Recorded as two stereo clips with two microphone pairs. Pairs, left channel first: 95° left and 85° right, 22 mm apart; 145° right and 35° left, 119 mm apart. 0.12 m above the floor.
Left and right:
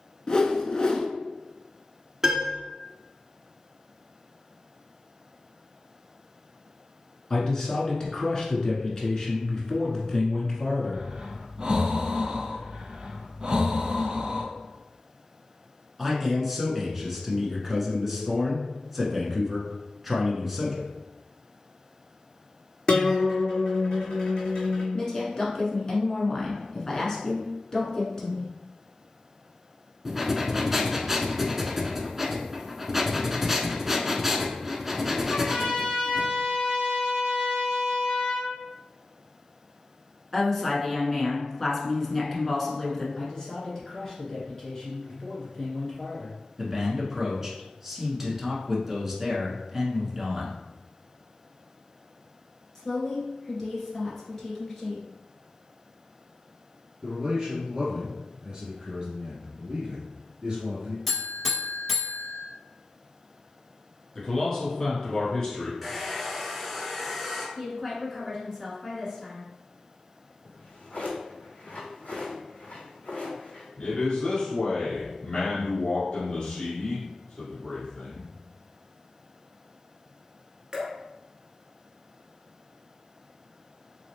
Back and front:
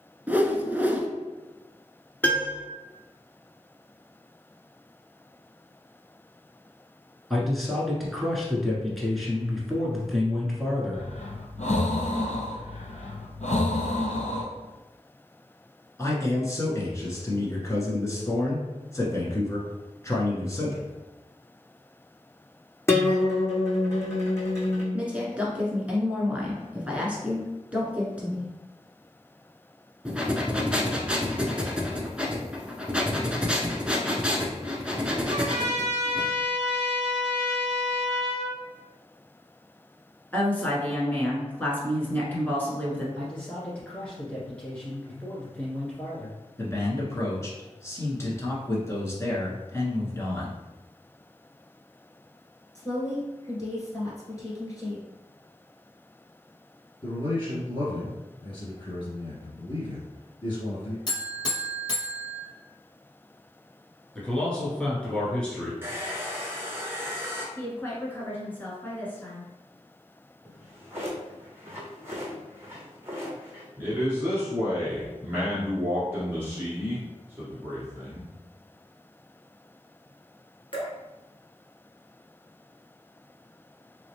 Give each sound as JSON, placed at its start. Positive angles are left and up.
{"t": 0.3, "sound": "a whoosh", "azimuth_deg": 95, "distance_m": 0.5}
{"t": 2.2, "sound": "a piano", "azimuth_deg": -95, "distance_m": 1.4}
{"t": 7.3, "sound": "a man speaking", "azimuth_deg": 120, "distance_m": 1.2}
{"t": 10.9, "sound": "breathing", "azimuth_deg": -140, "distance_m": 0.7}
{"t": 16.0, "sound": "a man speaking", "azimuth_deg": -160, "distance_m": 1.1}
{"t": 22.9, "sound": "a guitar", "azimuth_deg": 145, "distance_m": 2.0}
{"t": 24.9, "sound": "a woman speaking", "azimuth_deg": 95, "distance_m": 1.1}
{"t": 30.1, "sound": "breathing", "azimuth_deg": -30, "distance_m": 0.6}
{"t": 35.3, "sound": "a trumpet", "azimuth_deg": 60, "distance_m": 1.2}
{"t": 40.3, "sound": "a woman speaking", "azimuth_deg": 160, "distance_m": 1.1}
{"t": 43.1, "sound": "a man speaking", "azimuth_deg": 140, "distance_m": 1.8}
{"t": 46.6, "sound": "a man speaking", "azimuth_deg": -135, "distance_m": 1.2}
{"t": 52.8, "sound": "a woman speaking", "azimuth_deg": 165, "distance_m": 1.6}
{"t": 57.0, "sound": "a man speaking", "azimuth_deg": -120, "distance_m": 2.0}
{"t": 61.1, "sound": "a buzzer", "azimuth_deg": 175, "distance_m": 1.9}
{"t": 64.2, "sound": "a man speaking", "azimuth_deg": 140, "distance_m": 1.3}
{"t": 65.8, "sound": "a hair dryer", "azimuth_deg": 0, "distance_m": 1.0}
{"t": 67.6, "sound": "a woman speaking", "azimuth_deg": 175, "distance_m": 1.6}
{"t": 70.5, "sound": "a drawer", "azimuth_deg": 105, "distance_m": 1.5}
{"t": 73.8, "sound": "a man speaking", "azimuth_deg": 95, "distance_m": 1.3}
{"t": 80.7, "sound": "dripping", "azimuth_deg": -135, "distance_m": 1.4}